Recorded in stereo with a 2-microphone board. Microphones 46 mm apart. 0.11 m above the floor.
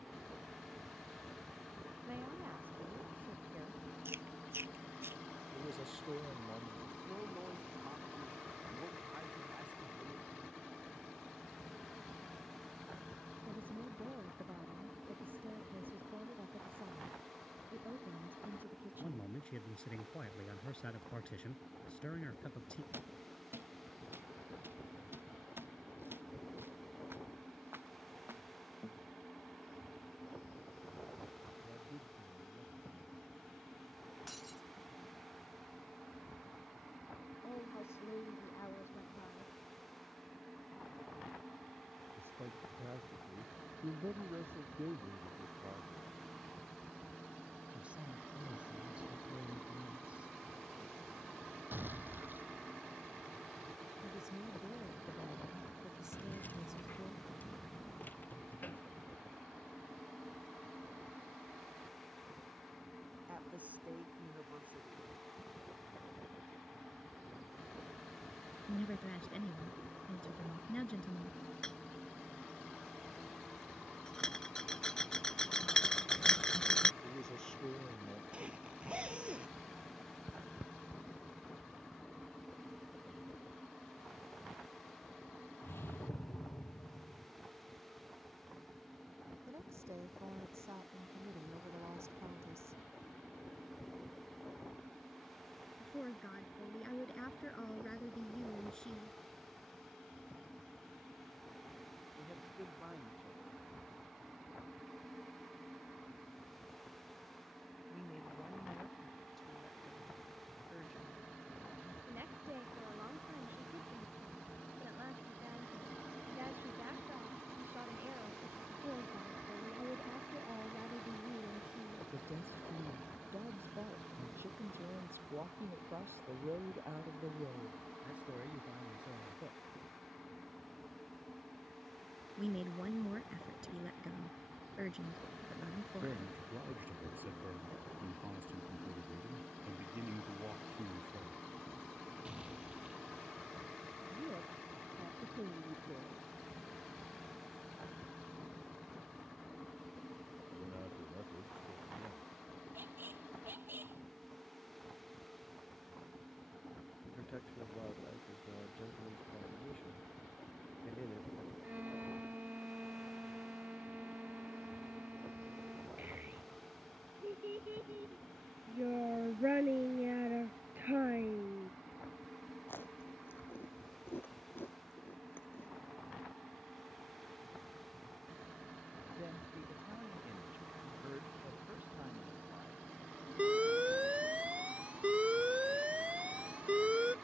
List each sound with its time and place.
2.1 s a woman speaking: 40° right (ahead or behind)
4.0 s chewing: 60° right (ahead or behind)
5.5 s a man speaking: 10° right (ahead or behind)
7.0 s a man speaking: 30° right (ahead or behind)
13.4 s a woman speaking: 45° right (ahead or behind)
19.0 s a man speaking: 20° left (ahead or behind)
22.9 s a dropped coin: 55° right (ahead or behind)
28.8 s a guitar: 10° left (ahead or behind)
31.6 s a man speaking: 20° left (ahead or behind)
34.3 s breaking glass: centre (ahead or behind)
37.4 s a woman speaking: 65° left (ahead or behind)
42.2 s a man speaking: 50° right (ahead or behind)
47.7 s a woman speaking: 25° right (ahead or behind)
51.7 s an explosion: 45° right (ahead or behind)
54.0 s a woman speaking: 15° right (ahead or behind)
56.1 s keys jangling: 40° left (ahead or behind)
63.3 s a woman speaking: 30° right (ahead or behind)
68.7 s a woman speaking: 20° left (ahead or behind)
71.6 s a rattle: 15° left (ahead or behind)
77.0 s a man speaking: 15° left (ahead or behind)
78.3 s a zipper: 25° right (ahead or behind)
80.3 s footsteps: 5° left (ahead or behind); by 86.5 s 10° right (ahead or behind)
85.6 s a whoosh: 55° left (ahead or behind)
89.5 s a woman speaking: 75° right (ahead or behind)
95.8 s a woman speaking: 15° left (ahead or behind)
102.2 s a man speaking: 5° right (ahead or behind)
107.9 s a woman speaking: 5° left (ahead or behind)
112.1 s a woman speaking: 45° right (ahead or behind)
118.7 s a woman speaking: 25° right (ahead or behind)
122.1 s a woman speaking: 60° right (ahead or behind)
128.0 s a man speaking: 30° right (ahead or behind)
132.4 s a woman speaking: 15° right (ahead or behind)
136.0 s a man speaking: 40° right (ahead or behind)
142.2 s an explosion: 20° right (ahead or behind)
144.0 s a woman speaking: 40° right (ahead or behind)
150.6 s a man speaking: 25° right (ahead or behind)
152.7 s a squeak: 50° right (ahead or behind)
157.1 s a man speaking: 15° left (ahead or behind)
161.6 s a violin: 40° right (ahead or behind)
166.0 s a child speaking: 45° right (ahead or behind)
172.7 s chewing: 50° left (ahead or behind)
179.1 s a man speaking: 40° right (ahead or behind)
183.4 s an alarm: 30° right (ahead or behind)